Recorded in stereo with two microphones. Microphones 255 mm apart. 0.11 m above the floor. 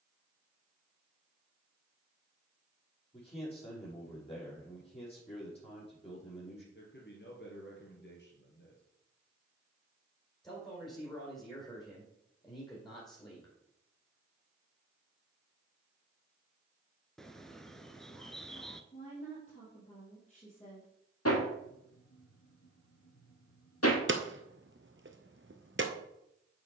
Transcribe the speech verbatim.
We can't send him over there, and we can't spare the time to build him a new sh There could be no better recommendation than this. Telephone receiver on his ear hurt him, and he could not sleep. Why not talk about it? She said.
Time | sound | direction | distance
3.1 | a man speaking | 20° left (ahead or behind) | 5 m
6.7 | a man speaking | 45° left (ahead or behind) | 2 m
10.4 | a man speaking | 15° left (ahead or behind) | 4.5 m
17.2 | a bird | centre (ahead or behind) | 0.6 m
18.9 | a woman speaking | 25° left (ahead or behind) | 4 m
21.2 | hammering | 65° left (ahead or behind) | 1.5 m
24.1 | hammering | 50° right (ahead or behind) | 1.1 m